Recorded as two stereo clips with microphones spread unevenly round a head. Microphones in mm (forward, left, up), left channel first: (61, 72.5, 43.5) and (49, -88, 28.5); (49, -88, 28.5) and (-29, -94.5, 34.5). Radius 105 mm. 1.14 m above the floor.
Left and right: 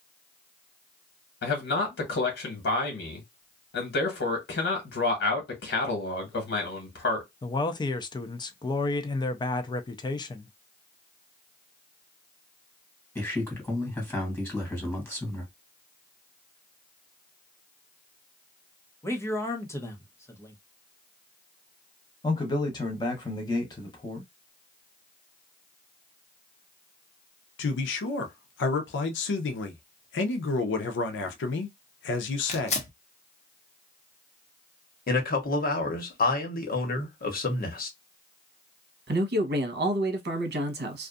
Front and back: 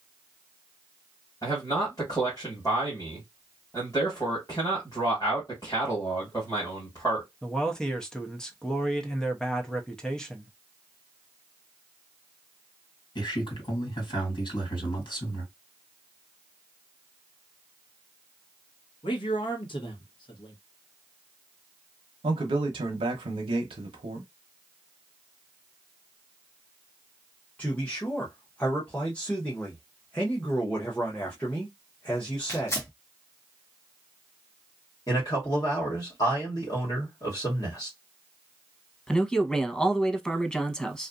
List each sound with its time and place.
1.4 s a man speaking: 75° left, 1.3 m
7.4 s a man speaking: 60° left, 0.5 m
13.2 s a man speaking: 10° left, 1.9 m
19.0 s a man speaking: 10° left, 1.1 m
22.2 s a man speaking: 155° left, 0.7 m
27.6 s a man speaking: 85° left, 0.6 m
32.5 s tearing paper: 45° left, 1.0 m
35.1 s a man speaking: 55° left, 1.2 m
39.1 s a man speaking: 75° right, 1.0 m